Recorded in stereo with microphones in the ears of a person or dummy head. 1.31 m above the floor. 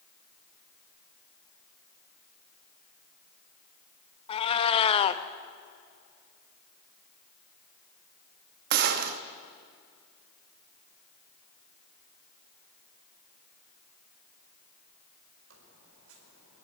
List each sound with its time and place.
4.3 s a cat meowing: 30° left (ahead or behind), 0.8 m
8.7 s a gunshot: 50° right (ahead or behind), 0.9 m
15.5 s a squeak: 70° right (ahead or behind), 4 m